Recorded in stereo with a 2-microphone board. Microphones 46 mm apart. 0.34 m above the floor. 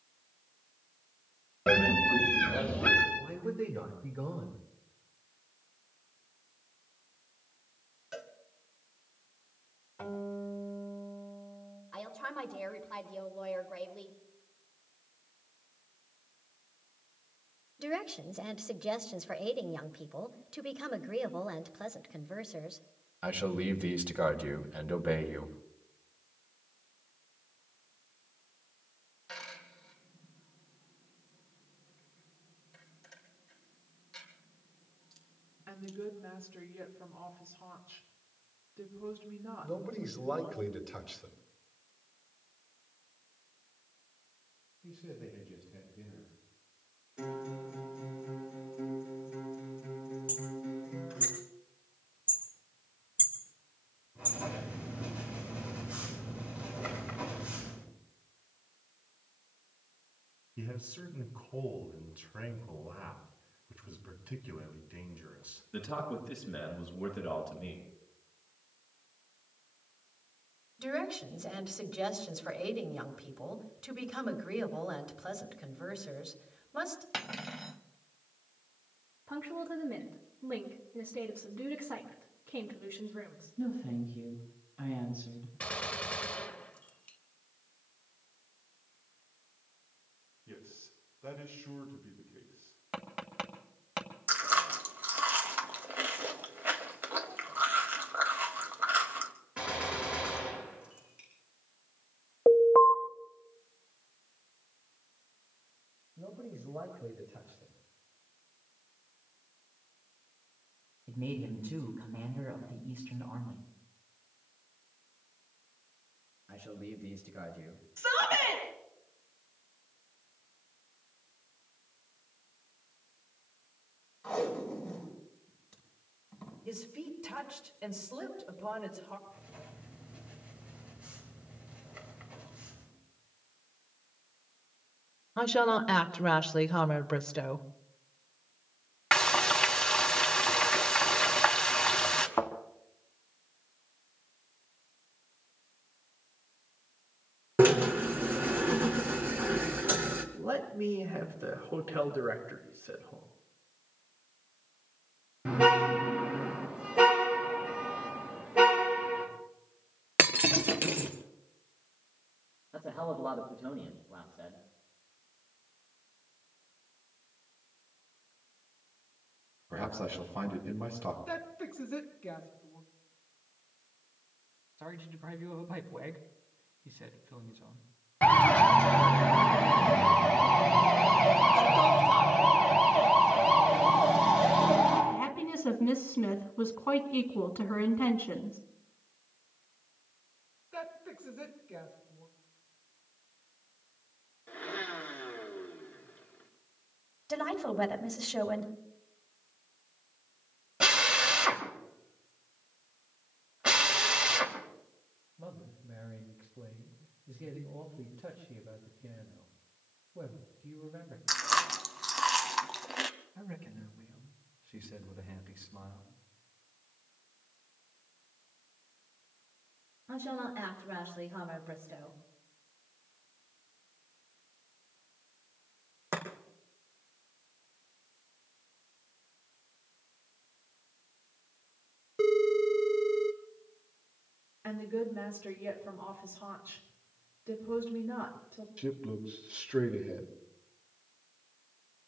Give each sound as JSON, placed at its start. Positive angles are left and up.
{"t": 1.7, "sound": "a scream", "side_deg": 15, "distance_m": 4.0}
{"t": 3.1, "sound": "a man speaking", "side_deg": -45, "distance_m": 2.0}
{"t": 8.1, "sound": "a cowbell", "side_deg": -10, "distance_m": 1.8}
{"t": 10.0, "sound": "a guitar", "side_deg": 45, "distance_m": 3.0}
{"t": 11.9, "sound": "a woman speaking", "side_deg": 15, "distance_m": 1.4}
{"t": 17.8, "sound": "a woman speaking", "side_deg": -15, "distance_m": 1.0}
{"t": 23.2, "sound": "a man speaking", "side_deg": -35, "distance_m": 1.8}
{"t": 29.3, "sound": "a dropped coin", "side_deg": 10, "distance_m": 4.0}
{"t": 35.7, "sound": "a woman speaking", "side_deg": -70, "distance_m": 3.5}
{"t": 39.6, "sound": "a man speaking", "side_deg": 0, "distance_m": 2.0}
{"t": 44.8, "sound": "a man speaking", "side_deg": -10, "distance_m": 6.0}
{"t": 47.2, "sound": "a guitar", "side_deg": -25, "distance_m": 8.5}
{"t": 50.3, "sound": "hammering", "side_deg": -45, "distance_m": 3.0}
{"t": 54.1, "sound": "writing", "side_deg": -35, "distance_m": 9.5}
{"t": 60.6, "sound": "a man speaking", "side_deg": -35, "distance_m": 4.0}
{"t": 65.7, "sound": "a man speaking", "side_deg": 10, "distance_m": 9.0}
{"t": 70.8, "sound": "a woman speaking", "side_deg": -20, "distance_m": 3.5}
{"t": 77.1, "sound": "cutlery clinking", "side_deg": 0, "distance_m": 1.2}
{"t": 79.3, "sound": "a woman speaking", "side_deg": -65, "distance_m": 3.0}
{"t": 83.6, "sound": "a woman speaking", "side_deg": -35, "distance_m": 9.0}
{"t": 85.6, "sound": "a gunshot", "side_deg": 30, "distance_m": 0.8}
{"t": 90.5, "sound": "a man speaking", "side_deg": -80, "distance_m": 6.0}
{"t": 92.9, "sound": "tapping", "side_deg": -20, "distance_m": 2.0}
{"t": 94.3, "sound": "chewing", "side_deg": -50, "distance_m": 1.5}
{"t": 99.6, "sound": "a gunshot", "side_deg": -30, "distance_m": 6.0}
{"t": 102.5, "sound": "an alarm", "side_deg": 55, "distance_m": 1.3}
{"t": 106.2, "sound": "a man speaking", "side_deg": -60, "distance_m": 3.0}
{"t": 111.1, "sound": "a man speaking", "side_deg": -60, "distance_m": 2.5}
{"t": 116.5, "sound": "a man speaking", "side_deg": -75, "distance_m": 7.0}
{"t": 118.0, "sound": "a shout", "side_deg": -85, "distance_m": 9.5}
{"t": 124.2, "sound": "tape being pulled", "side_deg": 15, "distance_m": 5.5}
{"t": 126.7, "sound": "a woman speaking", "side_deg": -35, "distance_m": 7.0}
{"t": 129.3, "sound": "writing", "side_deg": -30, "distance_m": 6.0}
{"t": 135.4, "sound": "a woman speaking", "side_deg": 15, "distance_m": 0.8}
{"t": 139.1, "sound": "frying", "side_deg": 15, "distance_m": 1.3}
{"t": 142.4, "sound": "a thud", "side_deg": 60, "distance_m": 1.3}
{"t": 147.6, "sound": "a drill", "side_deg": -50, "distance_m": 3.0}
{"t": 150.3, "sound": "a man speaking", "side_deg": -75, "distance_m": 3.5}
{"t": 155.4, "sound": "a car horn", "side_deg": -30, "distance_m": 3.5}
{"t": 160.2, "sound": "breaking glass", "side_deg": -50, "distance_m": 1.5}
{"t": 162.7, "sound": "a man speaking", "side_deg": -40, "distance_m": 3.0}
{"t": 169.7, "sound": "a man speaking", "side_deg": -70, "distance_m": 6.0}
{"t": 171.3, "sound": "a woman speaking", "side_deg": 30, "distance_m": 3.0}
{"t": 174.8, "sound": "a man speaking", "side_deg": -55, "distance_m": 1.9}
{"t": 178.2, "sound": "a siren", "side_deg": 35, "distance_m": 3.0}
{"t": 185.1, "sound": "a woman speaking", "side_deg": 55, "distance_m": 3.0}
{"t": 190.7, "sound": "a woman speaking", "side_deg": -35, "distance_m": 4.0}
{"t": 194.5, "sound": "a blender", "side_deg": 35, "distance_m": 3.5}
{"t": 197.3, "sound": "a woman speaking", "side_deg": 0, "distance_m": 2.0}
{"t": 200.8, "sound": "a drill", "side_deg": -25, "distance_m": 1.7}
{"t": 205.4, "sound": "a man speaking", "side_deg": -60, "distance_m": 2.0}
{"t": 211.3, "sound": "chewing", "side_deg": -5, "distance_m": 0.8}
{"t": 213.3, "sound": "a man speaking", "side_deg": -50, "distance_m": 5.0}
{"t": 220.1, "sound": "a woman speaking", "side_deg": -75, "distance_m": 4.5}
{"t": 226.1, "sound": "chopping", "side_deg": -65, "distance_m": 3.5}
{"t": 232.2, "sound": "a phone ringing", "side_deg": 5, "distance_m": 0.7}
{"t": 234.6, "sound": "a woman speaking", "side_deg": -60, "distance_m": 4.5}
{"t": 238.8, "sound": "a man speaking", "side_deg": -30, "distance_m": 2.0}